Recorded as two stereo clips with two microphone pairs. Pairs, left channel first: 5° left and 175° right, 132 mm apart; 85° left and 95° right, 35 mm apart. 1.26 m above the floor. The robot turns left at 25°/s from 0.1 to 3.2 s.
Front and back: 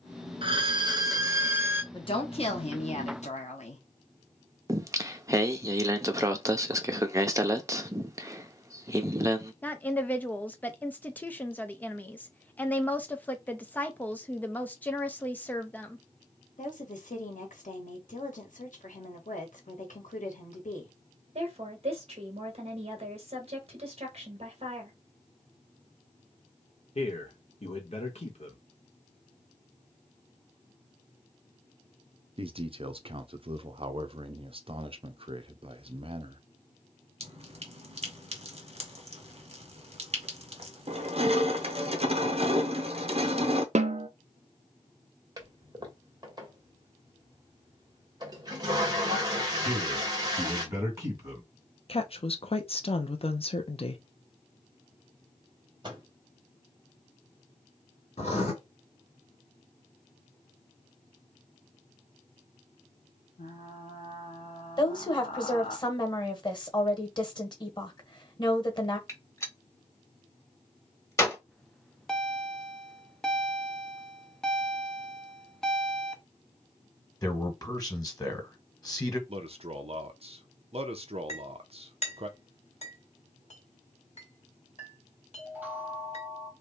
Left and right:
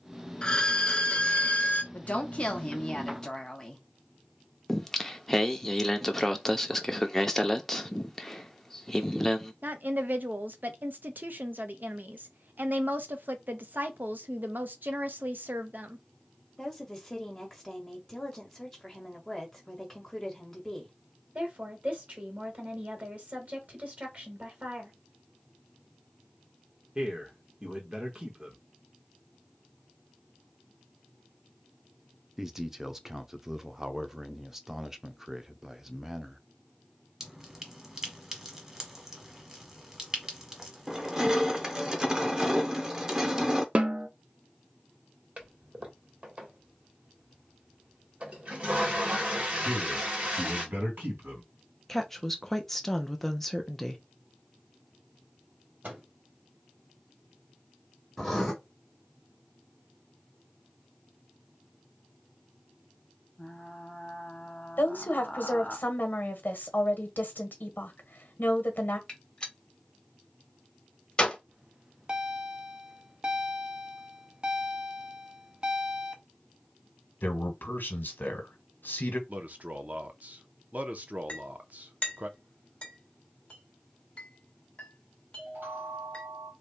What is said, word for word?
But don't kill him yet, Charlie. Hej, jag gillar inte att prata så jag ska sjunga istället. Himlen. Not individuals, but institutions are the enemies, and they most afflict the disciples who the most generously serve them. Those of the city next day made diligent search for him in the woods where they concluded him to be. Therefore, this tree, more than any other, is subject to destruction by fire. Here, you had better keep them. These details counted little, however, in the astonishment created by his manner. Here, you had better keep them. Ketch was quite stunned with uncertainty. Those who have preserved some memory of this already distant epoch know that the nat- There were persons there, seated. Let us draw lots. Let us draw lots.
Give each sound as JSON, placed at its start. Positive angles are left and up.
{"t": 0.4, "sound": "a violin", "azimuth_deg": 145, "distance_m": 0.6}
{"t": 1.9, "sound": "a woman speaking", "azimuth_deg": 45, "distance_m": 1.0}
{"t": 4.7, "sound": "singing", "azimuth_deg": 155, "distance_m": 0.6}
{"t": 9.6, "sound": "a woman speaking", "azimuth_deg": -70, "distance_m": 0.7}
{"t": 16.6, "sound": "a woman speaking", "azimuth_deg": 5, "distance_m": 1.4}
{"t": 21.4, "sound": "a woman speaking", "azimuth_deg": -135, "distance_m": 1.6}
{"t": 26.9, "sound": "a man speaking", "azimuth_deg": -25, "distance_m": 1.1}
{"t": 32.4, "sound": "a man speaking", "azimuth_deg": -165, "distance_m": 0.6}
{"t": 37.2, "sound": "dripping", "azimuth_deg": -165, "distance_m": 1.4}
{"t": 40.9, "sound": "crushing", "azimuth_deg": -160, "distance_m": 0.7}
{"t": 43.8, "sound": "a snare drum", "azimuth_deg": -145, "distance_m": 0.6}
{"t": 45.4, "sound": "a toilet flushing", "azimuth_deg": -125, "distance_m": 1.3}
{"t": 49.6, "sound": "a man speaking", "azimuth_deg": -105, "distance_m": 2.0}
{"t": 51.9, "sound": "a woman speaking", "azimuth_deg": 5, "distance_m": 0.6}
{"t": 55.8, "sound": "a microwave", "azimuth_deg": -120, "distance_m": 1.7}
{"t": 58.2, "sound": "writing", "azimuth_deg": 0, "distance_m": 1.9}
{"t": 63.4, "sound": "frying", "azimuth_deg": 20, "distance_m": 1.0}
{"t": 64.8, "sound": "a woman speaking", "azimuth_deg": 55, "distance_m": 1.2}
{"t": 69.1, "sound": "a gunshot", "azimuth_deg": 40, "distance_m": 1.1}
{"t": 71.5, "sound": "a bell", "azimuth_deg": -70, "distance_m": 0.6}
{"t": 77.2, "sound": "a man speaking", "azimuth_deg": 65, "distance_m": 1.2}
{"t": 79.3, "sound": "a man speaking", "azimuth_deg": -135, "distance_m": 0.8}
{"t": 81.3, "sound": "a clink", "azimuth_deg": 30, "distance_m": 1.2}
{"t": 85.4, "sound": "a chime", "azimuth_deg": -100, "distance_m": 1.1}